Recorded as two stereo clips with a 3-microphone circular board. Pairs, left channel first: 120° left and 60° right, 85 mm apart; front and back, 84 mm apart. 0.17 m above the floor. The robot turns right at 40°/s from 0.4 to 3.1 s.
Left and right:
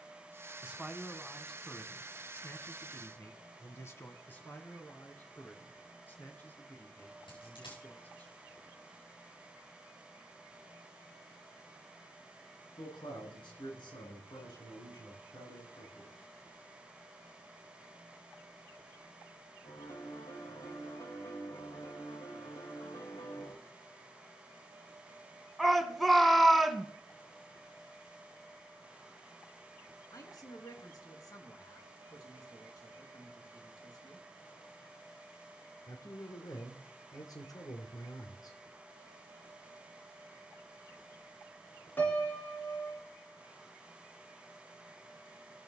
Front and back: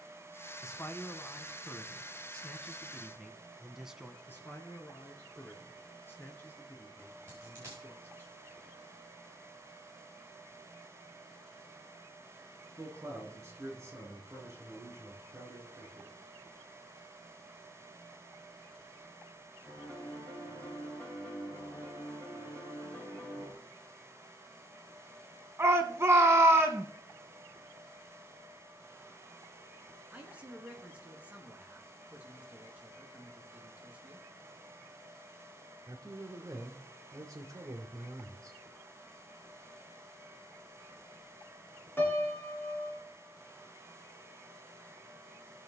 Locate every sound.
0.6 s a man speaking: 5° left, 1.2 m; by 4.2 s 105° left, 1.2 m
4.3 s a man speaking: 60° left, 3 m
7.3 s a dropped coin: 120° left, 5.5 m
12.8 s a man speaking: 120° left, 7.5 m
19.6 s a piano: 80° left, 7 m
25.6 s a shout: 150° right, 2.0 m
30.1 s a man speaking: 110° left, 2.5 m
35.9 s a man speaking: 140° left, 2 m
42.0 s a piano: 60° left, 3 m